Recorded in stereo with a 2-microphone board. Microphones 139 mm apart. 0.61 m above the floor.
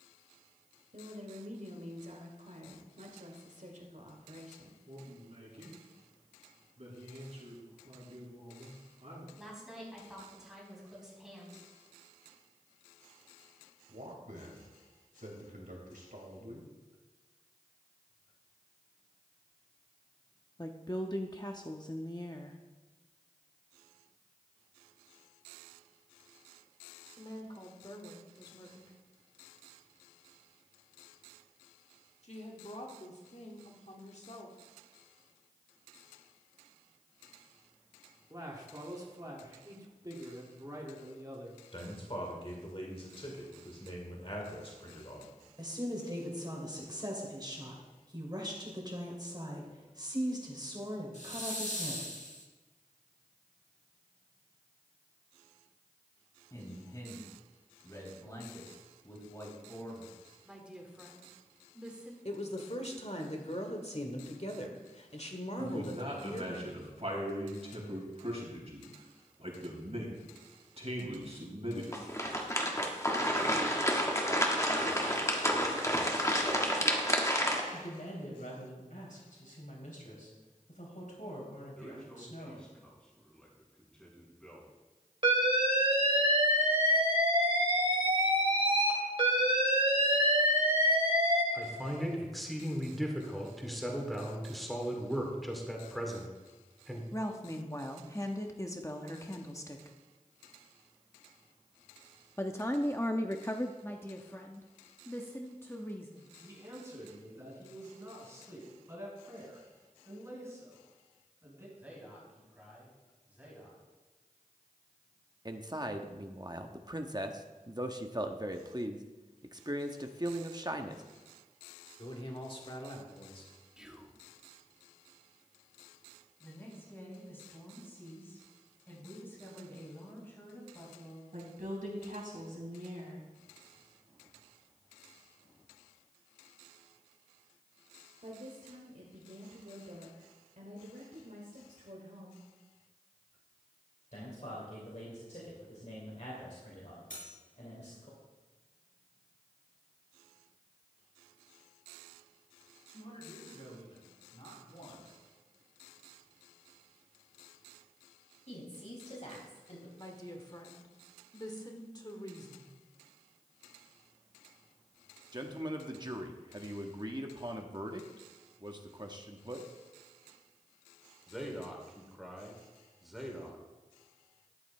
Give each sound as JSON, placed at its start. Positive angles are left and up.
{"t": 0.9, "sound": "a woman speaking", "side_deg": -65, "distance_m": 2.0}
{"t": 4.9, "sound": "a man speaking", "side_deg": -50, "distance_m": 5.5}
{"t": 9.4, "sound": "a woman speaking", "side_deg": -5, "distance_m": 5.0}
{"t": 13.9, "sound": "a man speaking", "side_deg": -75, "distance_m": 3.0}
{"t": 20.6, "sound": "a woman speaking", "side_deg": 30, "distance_m": 0.7}
{"t": 27.2, "sound": "a woman speaking", "side_deg": 35, "distance_m": 1.9}
{"t": 32.2, "sound": "a woman speaking", "side_deg": 55, "distance_m": 1.8}
{"t": 38.3, "sound": "a man speaking", "side_deg": -25, "distance_m": 1.8}
{"t": 41.7, "sound": "a man speaking", "side_deg": 40, "distance_m": 2.0}
{"t": 45.6, "sound": "a woman speaking", "side_deg": -30, "distance_m": 2.5}
{"t": 51.1, "sound": "a hiss", "side_deg": 60, "distance_m": 1.5}
{"t": 56.5, "sound": "a man speaking", "side_deg": 25, "distance_m": 4.5}
{"t": 60.5, "sound": "a woman speaking", "side_deg": -5, "distance_m": 1.9}
{"t": 62.2, "sound": "a woman speaking", "side_deg": 50, "distance_m": 1.7}
{"t": 65.6, "sound": "a man speaking", "side_deg": -50, "distance_m": 3.5}
{"t": 71.9, "sound": "a rattle", "side_deg": 20, "distance_m": 1.4}
{"t": 77.7, "sound": "a woman speaking", "side_deg": 70, "distance_m": 4.0}
{"t": 81.7, "sound": "a man speaking", "side_deg": 5, "distance_m": 5.0}
{"t": 85.2, "sound": "an alarm", "side_deg": -40, "distance_m": 2.5}
{"t": 91.5, "sound": "a man speaking", "side_deg": 0, "distance_m": 2.5}
{"t": 97.1, "sound": "a woman speaking", "side_deg": 20, "distance_m": 1.0}
{"t": 102.4, "sound": "a woman speaking", "side_deg": 20, "distance_m": 0.6}
{"t": 103.8, "sound": "a woman speaking", "side_deg": 15, "distance_m": 1.0}
{"t": 106.4, "sound": "a man speaking", "side_deg": -20, "distance_m": 6.0}
{"t": 111.8, "sound": "a man speaking", "side_deg": -10, "distance_m": 5.0}
{"t": 115.5, "sound": "a man speaking", "side_deg": -30, "distance_m": 0.8}
{"t": 122.0, "sound": "a man speaking", "side_deg": 40, "distance_m": 2.0}
{"t": 123.8, "sound": "whispering", "side_deg": -5, "distance_m": 1.2}
{"t": 126.4, "sound": "a woman speaking", "side_deg": 15, "distance_m": 4.5}
{"t": 131.3, "sound": "a woman speaking", "side_deg": -75, "distance_m": 4.0}
{"t": 138.2, "sound": "a woman speaking", "side_deg": -65, "distance_m": 2.0}
{"t": 144.1, "sound": "a man speaking", "side_deg": 60, "distance_m": 2.5}
{"t": 147.1, "sound": "cutlery clinking", "side_deg": 75, "distance_m": 4.5}
{"t": 152.9, "sound": "a man speaking", "side_deg": 45, "distance_m": 5.5}
{"t": 158.5, "sound": "a woman speaking", "side_deg": 55, "distance_m": 4.0}
{"t": 160.0, "sound": "a woman speaking", "side_deg": 30, "distance_m": 1.4}
{"t": 165.3, "sound": "a man speaking", "side_deg": -30, "distance_m": 1.0}
{"t": 171.3, "sound": "a man speaking", "side_deg": 0, "distance_m": 2.5}